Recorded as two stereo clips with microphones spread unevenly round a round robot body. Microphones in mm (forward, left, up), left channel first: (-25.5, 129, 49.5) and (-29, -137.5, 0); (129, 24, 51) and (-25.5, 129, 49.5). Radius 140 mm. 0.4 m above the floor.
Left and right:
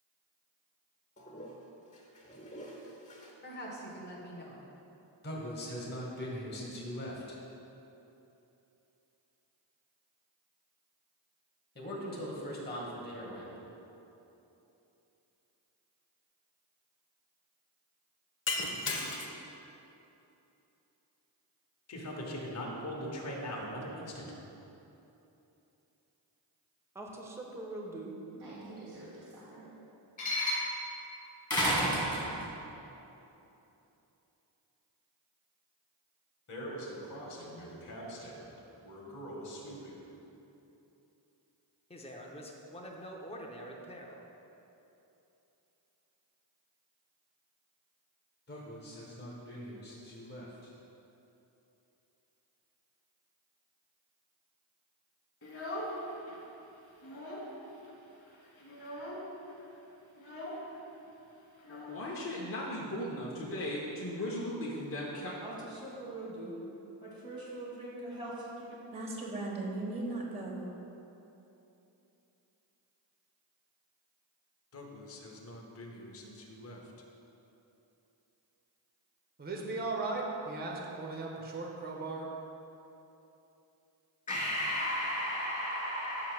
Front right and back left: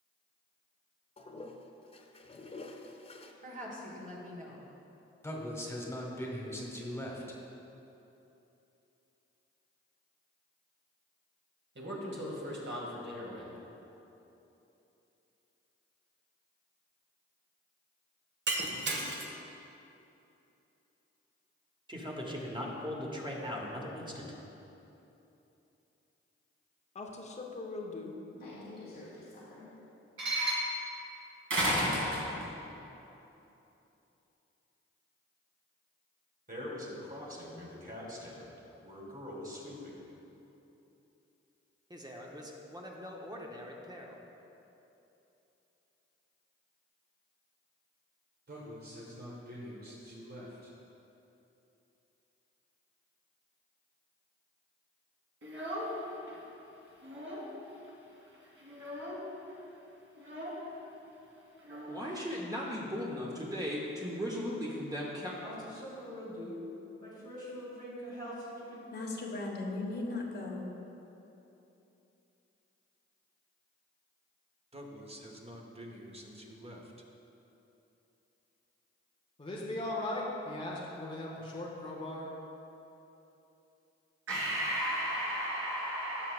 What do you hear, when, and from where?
1.2 s a toilet flushing: 25° left, 0.9 m
3.4 s a woman speaking: 135° left, 1.7 m
5.2 s a man speaking: 40° left, 1.4 m
11.8 s a man speaking: 145° left, 2 m
18.5 s breaking glass: 135° left, 1.0 m
21.9 s a man speaking: 90° left, 1.4 m
26.9 s a woman speaking: 35° right, 0.9 m
28.3 s a woman speaking: 70° right, 2.5 m
30.2 s dishes clattering: 150° left, 2.5 m
31.5 s a door slam: 165° left, 2.5 m
36.5 s a man speaking: 110° left, 2.5 m
41.9 s a man speaking: 150° left, 0.8 m
48.5 s a man speaking: 145° left, 1.2 m
55.4 s a child speaking: 135° left, 2.5 m
61.9 s a man speaking: 90° left, 1.0 m
65.4 s a woman speaking: 160° right, 2.5 m
68.9 s a woman speaking: 35° right, 1.3 m
74.7 s a man speaking: 105° left, 1.1 m
79.4 s a man speaking: 90° right, 1.0 m
84.3 s breathing: 155° left, 1.6 m